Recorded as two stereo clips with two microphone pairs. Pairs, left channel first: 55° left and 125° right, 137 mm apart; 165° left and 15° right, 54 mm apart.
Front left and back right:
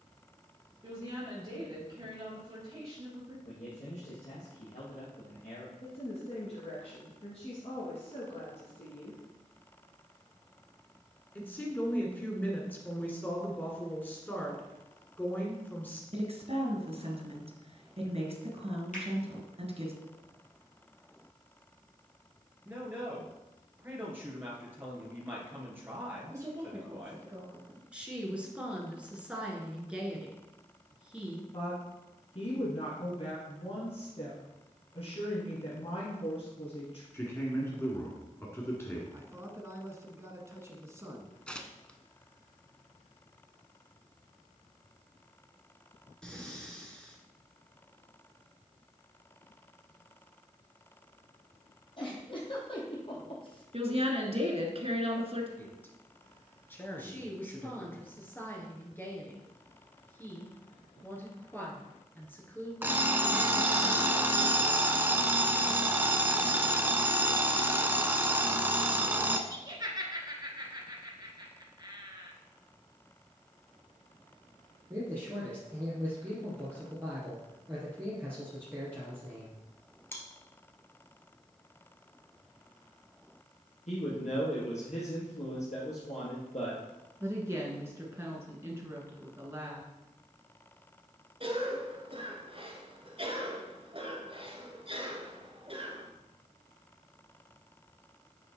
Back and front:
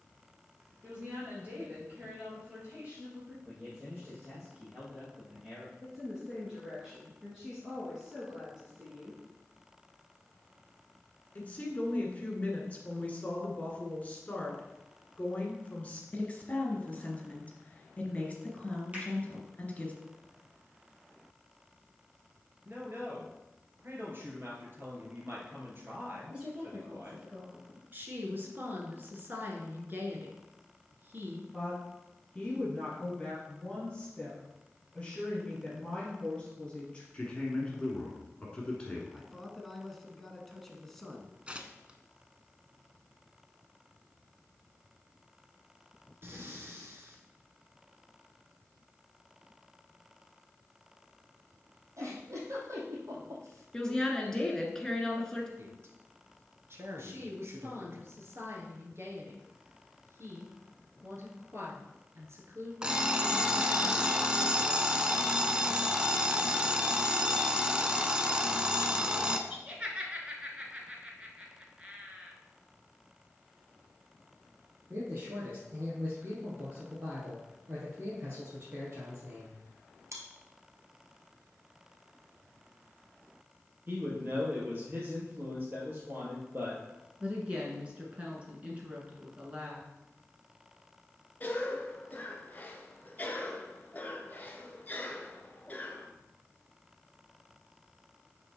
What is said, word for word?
Josiana and David carried on the flirtation of a good. When he had finished his task, he held it up with an air of, "It's in the same direction, and she's always so glad to see you." It seemed only a few minutes when we saw the buffalo start going from... It expounds the sentiment. It makes the clown gentle and gives... No, no. Pray don't shoot him after telling him he might come and try, said his wife. She was fond of society and gaiety. He... But he would not go back one step, assuring me that my horse was a... She came into the room, up to the table. I thought that I must have got a touch of the sun. Josiana and David carried on the flirt. Charity. She was fond of society and gaiety. He wanted quiet and seclusion. We have the shortest and yet most beautiful books of the Bible, are the three epistles which bear John's name. He would know it was his influence that was wanted, but... But again, Mister Pendleton interrupted with a laugh.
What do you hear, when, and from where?
0.8 s a woman speaking: 70° right, 3 m
3.5 s a man speaking: 60° left, 3 m
5.8 s a woman speaking: 60° left, 2.5 m
11.3 s a woman speaking: 125° left, 1.6 m
16.1 s a woman speaking: 140° right, 2 m
18.9 s a finger snap: 50° left, 3.5 m
22.6 s a man speaking: 50° right, 2.5 m
26.3 s a woman speaking: 70° right, 2 m
27.9 s a woman speaking: 45° right, 1.8 m
31.5 s a woman speaking: 95° left, 3.5 m
37.1 s a man speaking: 110° left, 1.6 m
39.1 s a man speaking: 125° right, 1.2 m
41.5 s tearing paper: 15° right, 0.7 m
46.2 s breathing: 25° right, 1.5 m
52.0 s a giggle: 5° left, 2.5 m
53.7 s a woman speaking: 120° right, 1.5 m
55.6 s a man speaking: 15° right, 1.6 m
57.0 s a woman speaking: 15° right, 1.9 m
62.8 s an alarm clock: 70° right, 0.7 m
69.5 s laughter: 80° right, 1.6 m
74.9 s a man speaking: 55° right, 2.5 m
80.1 s chewing: 15° right, 1.6 m
83.9 s a man speaking: 30° left, 3 m
87.2 s a woman speaking: 65° right, 1.8 m
91.4 s a cough: 150° right, 1.6 m